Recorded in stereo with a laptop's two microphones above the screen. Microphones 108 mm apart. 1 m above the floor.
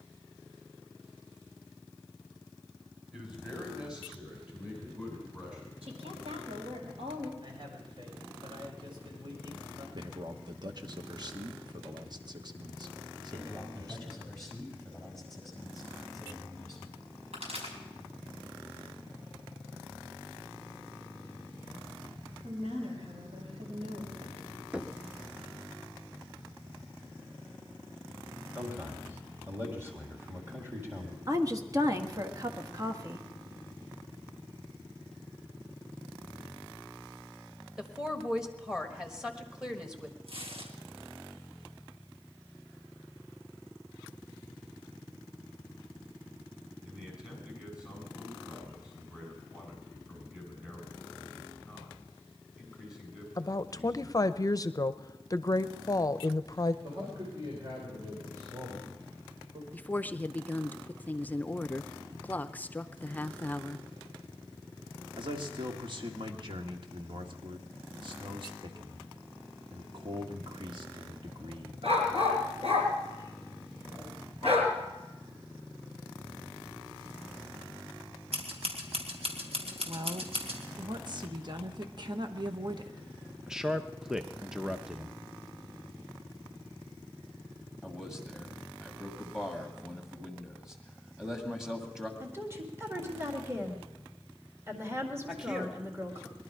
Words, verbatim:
It is very necessary to make a good impression. She kept that in her own. I haven't failed, but I have just been weeping. They've robbed the Duchess of her sleeve for the last six months. So they robbed the Duchess of her sleeve for the last six months. Her manner, however, I never knew. Sometimes a legislator from a country town. I'm just dying for a cup of coffee. The four-voiced part has such a clearness with it. In the attempt to get some food products in greater quantity from a given area at time, increasing difficulty. About twenty-five years ago, the Great Fall in the Pride. The hut could be inhabited in the slum. Before she had begun to put things in order, the clock struck the half hour. As I still pursued my journey to the northward, the snows thickened, and the cold increased in degree. Well, what's to be done if it cannot be avoided? A sharp click interrupted him. I was there. I broke a bar of one of the windows. I left myself drunk. And don't you ever do that again. And the hand was withdrawn, and the girl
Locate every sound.
3.1 s a man speaking: 5° right (ahead or behind), 4.5 m; by 5.8 s 10° right (ahead or behind), 8 m
5.8 s a woman speaking: 90° right, 4.5 m
7.4 s a man speaking: 50° right (ahead or behind), 5 m
9.9 s a man speaking: 45° right (ahead or behind), 1.1 m
13.3 s a man speaking: 5° left (ahead or behind), 5 m
17.3 s a pop: 80° right, 6 m
22.4 s a woman speaking: 85° right, 6 m
24.7 s knocking: 10° right (ahead or behind), 0.6 m
28.6 s a man speaking: 25° right (ahead or behind), 1.8 m
31.3 s a woman speaking: 35° right (ahead or behind), 1.5 m
37.8 s a woman speaking: 5° right (ahead or behind), 1.3 m
40.3 s tearing paper: 65° right (ahead or behind), 1.7 m
46.8 s a man speaking: 5° right (ahead or behind), 9 m
53.4 s a woman speaking: 35° left (ahead or behind), 0.6 m
56.8 s a man speaking: 40° right (ahead or behind), 5 m
59.7 s a woman speaking: 15° left (ahead or behind), 0.5 m
65.2 s a man speaking: 50° right (ahead or behind), 1.9 m
71.8 s a dog barking: 80° right, 4 m
78.3 s scissors: 85° right, 3 m
79.8 s a woman speaking: 45° right (ahead or behind), 1.1 m
83.5 s a man speaking: 5° right (ahead or behind), 0.6 m
87.8 s a man speaking: 5° right (ahead or behind), 1.6 m
92.2 s a woman speaking: 25° right (ahead or behind), 1.9 m
95.3 s a man speaking: 5° right (ahead or behind), 2.5 m